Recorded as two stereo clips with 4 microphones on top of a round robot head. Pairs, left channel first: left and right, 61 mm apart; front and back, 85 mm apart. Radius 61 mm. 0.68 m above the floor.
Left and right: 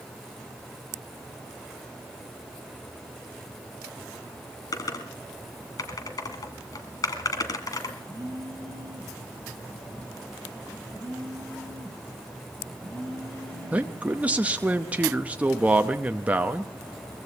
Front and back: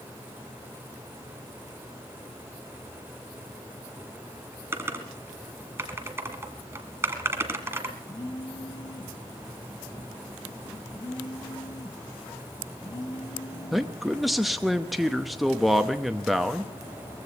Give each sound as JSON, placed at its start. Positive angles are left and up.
{"t": 4.7, "sound": "typing on a keyboard", "azimuth_deg": 115, "distance_m": 1.8}
{"t": 8.1, "sound": "a phone buzzing", "azimuth_deg": -50, "distance_m": 4.5}
{"t": 13.7, "sound": "a man speaking", "azimuth_deg": -95, "distance_m": 0.8}